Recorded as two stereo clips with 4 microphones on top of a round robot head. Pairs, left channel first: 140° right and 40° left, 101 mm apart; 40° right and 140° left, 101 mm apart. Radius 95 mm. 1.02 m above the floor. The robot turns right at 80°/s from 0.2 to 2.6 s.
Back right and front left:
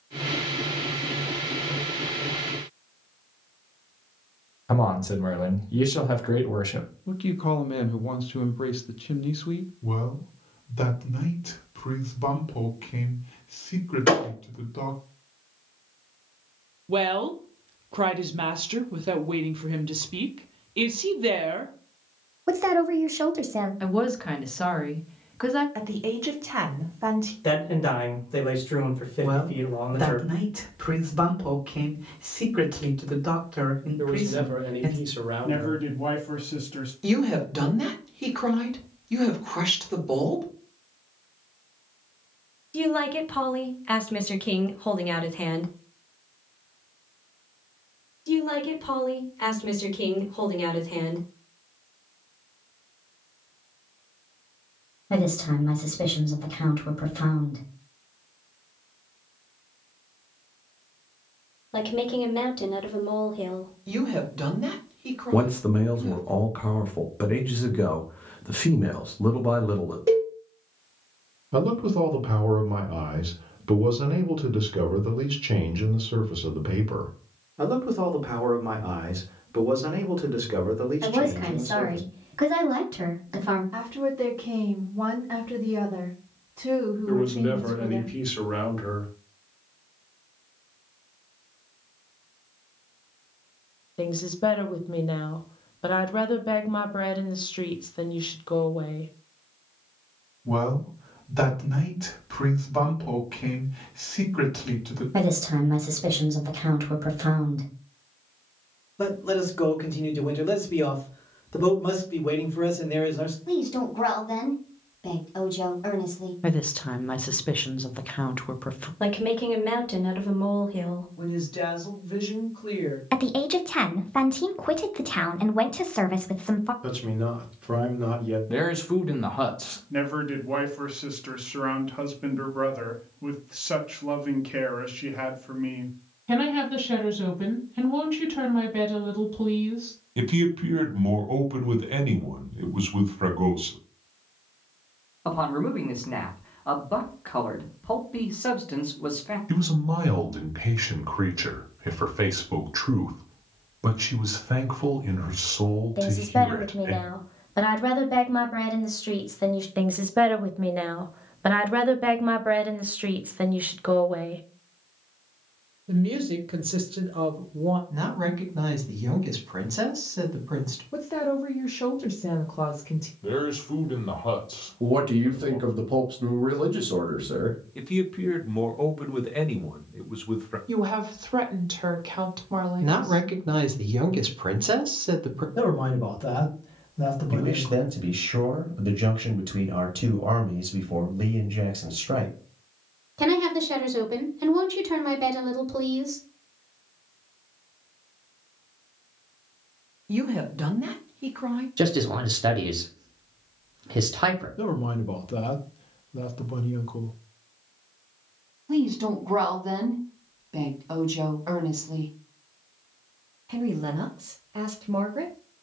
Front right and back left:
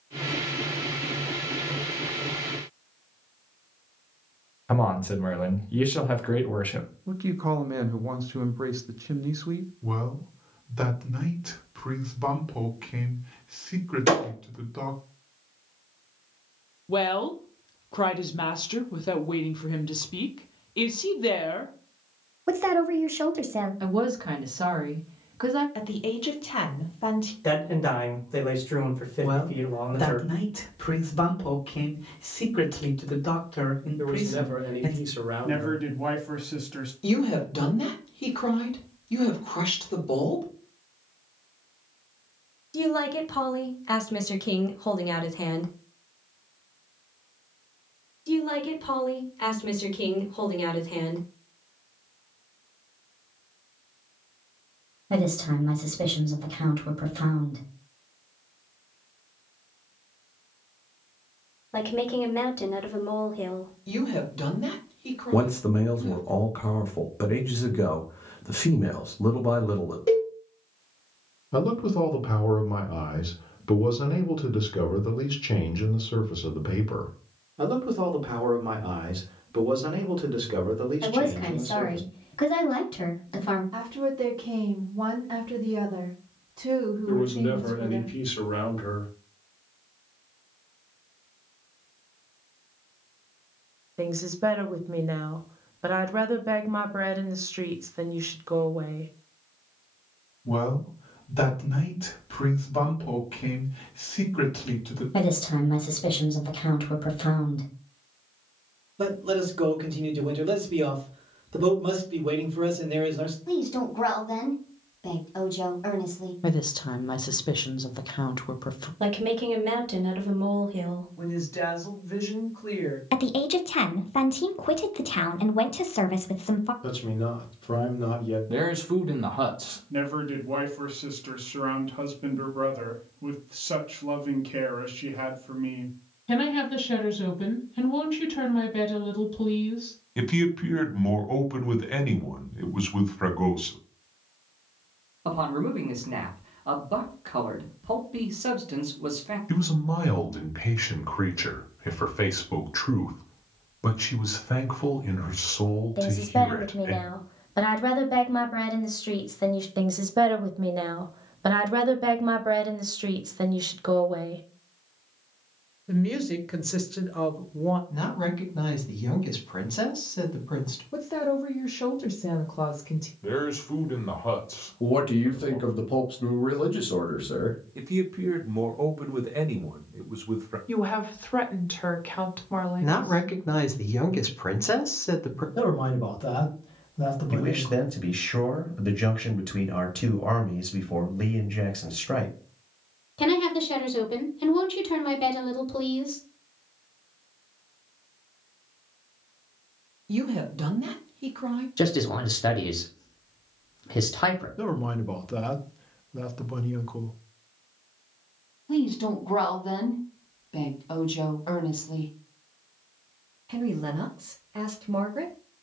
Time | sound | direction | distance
4.7 | a man speaking | 110° right | 0.8 m
7.1 | a man speaking | 160° right | 0.5 m
9.8 | a man speaking | 140° right | 0.8 m
14.1 | a thud | 145° left | 1.4 m
16.9 | a woman speaking | 5° left | 0.5 m
22.5 | a woman speaking | 85° left | 0.7 m
23.8 | a woman speaking | 140° left | 1.0 m
25.8 | a woman speaking | 20° right | 0.8 m
27.4 | a man speaking | 85° right | 1.5 m
29.2 | a man speaking | 35° right | 1.4 m
34.0 | a man speaking | 85° left | 0.9 m
35.4 | a man speaking | 130° right | 1.2 m
37.0 | a woman speaking | 50° right | 1.3 m
42.7 | a woman speaking | 70° right | 0.8 m
48.3 | a woman speaking | 85° right | 1.4 m
55.1 | a woman speaking | straight behind | 1.3 m
61.7 | a woman speaking | 105° right | 1.0 m
63.9 | a woman speaking | 40° right | 1.5 m
65.3 | a man speaking | 80° right | 0.7 m
70.1 | a cowbell | 5° right | 0.8 m
71.5 | a man speaking | 5° left | 0.7 m
77.6 | a man speaking | 105° left | 1.1 m
81.0 | a woman speaking | 20° right | 1.4 m
83.7 | a woman speaking | 100° left | 1.0 m
87.1 | a man speaking | 55° right | 1.3 m
94.0 | a woman speaking | 165° right | 0.7 m
100.5 | a man speaking | 50° right | 1.5 m
105.1 | a woman speaking | 15° right | 1.2 m
109.0 | a man speaking | 155° left | 1.2 m
113.5 | a woman speaking | 90° right | 1.7 m
116.4 | a woman speaking | 65° right | 0.5 m
119.0 | a woman speaking | 145° left | 1.2 m
121.2 | a woman speaking | 100° right | 1.4 m
123.1 | a woman speaking | 60° right | 0.5 m
126.8 | a man speaking | 40° right | 1.2 m
128.5 | a man speaking | 140° left | 0.7 m
129.9 | a man speaking | 125° left | 1.0 m
136.3 | a woman speaking | 30° right | 1.7 m
140.2 | a man speaking | 40° left | 0.9 m
145.2 | a man speaking | 145° left | 1.0 m
149.5 | a man speaking | straight ahead | 1.0 m
156.0 | a woman speaking | 90° right | 0.9 m
159.8 | a woman speaking | 110° left | 0.5 m
165.9 | a woman speaking | 45° left | 0.8 m
167.9 | a woman speaking | 10° right | 1.3 m
170.9 | a woman speaking | 85° right | 0.6 m
173.2 | a man speaking | 105° right | 1.2 m
174.8 | a man speaking | 5° right | 0.9 m
177.8 | a man speaking | 150° left | 0.6 m
180.7 | a woman speaking | 25° left | 0.9 m
182.8 | a woman speaking | 20° left | 0.7 m
185.6 | a man speaking | 85° right | 1.7 m
187.3 | a man speaking | 45° left | 1.0 m
193.2 | a woman speaking | 15° right | 0.9 m
200.1 | a woman speaking | 115° left | 0.6 m
201.8 | a man speaking | straight ahead | 0.7 m
204.6 | a man speaking | 125° right | 0.6 m
208.7 | a woman speaking | 10° right | 1.2 m
213.5 | a woman speaking | 90° left | 0.6 m